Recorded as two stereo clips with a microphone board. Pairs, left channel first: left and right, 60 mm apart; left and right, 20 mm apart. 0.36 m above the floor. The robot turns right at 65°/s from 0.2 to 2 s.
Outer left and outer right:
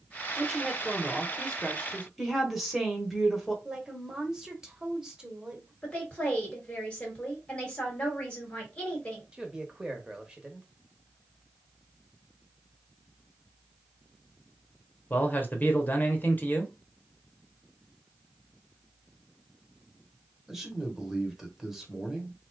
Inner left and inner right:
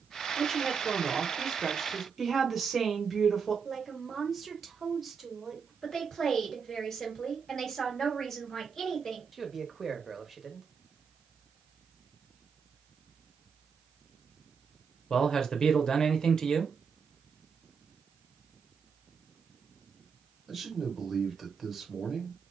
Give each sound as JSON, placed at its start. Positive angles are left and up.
{"t": 0.4, "sound": "a woman speaking", "side_deg": 0, "distance_m": 1.5}
{"t": 2.2, "sound": "a woman speaking", "side_deg": 0, "distance_m": 1.3}
{"t": 3.6, "sound": "a woman speaking", "side_deg": -10, "distance_m": 1.3}
{"t": 5.8, "sound": "a woman speaking", "side_deg": 15, "distance_m": 1.8}
{"t": 9.3, "sound": "a man speaking", "side_deg": -15, "distance_m": 0.9}
{"t": 15.1, "sound": "a man speaking", "side_deg": 35, "distance_m": 1.0}
{"t": 20.5, "sound": "a man speaking", "side_deg": -5, "distance_m": 1.1}